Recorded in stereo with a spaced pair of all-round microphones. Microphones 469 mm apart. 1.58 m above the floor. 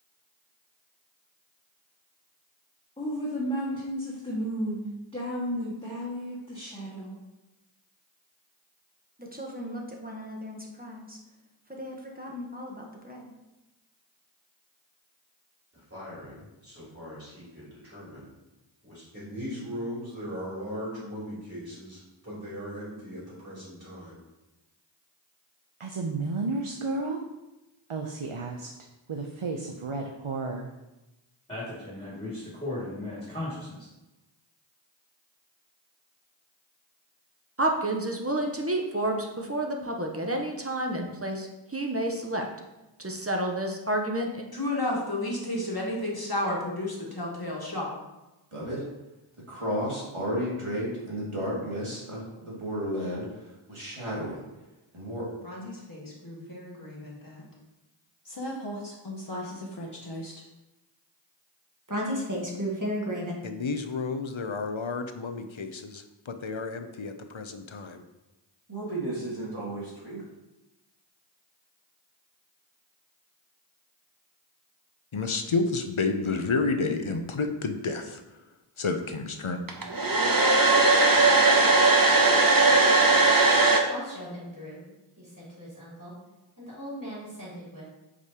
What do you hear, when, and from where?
3.0 s a woman speaking: 10° left (ahead or behind), 1.7 m
9.2 s a woman speaking: 20° right (ahead or behind), 1.1 m
15.7 s a man speaking: 25° right (ahead or behind), 3.5 m
19.1 s a man speaking: 30° right (ahead or behind), 3 m
25.8 s a woman speaking: 85° right, 0.6 m
31.5 s a man speaking: 10° left (ahead or behind), 2 m
37.6 s a woman speaking: 30° right (ahead or behind), 0.8 m
44.5 s a woman speaking: 50° left (ahead or behind), 1.5 m
48.5 s a man speaking: 85° right, 2.5 m
55.4 s a woman speaking: 45° left (ahead or behind), 2.0 m
58.2 s a woman speaking: 55° left (ahead or behind), 0.8 m
61.9 s a woman speaking: 40° right (ahead or behind), 1.3 m
63.4 s a man speaking: 70° left (ahead or behind), 0.6 m
68.7 s a man speaking: 50° right (ahead or behind), 2 m
75.1 s a man speaking: 80° left, 0.6 m
79.7 s a hair dryer: 45° right (ahead or behind), 0.7 m
83.9 s a woman speaking: 35° right (ahead or behind), 3 m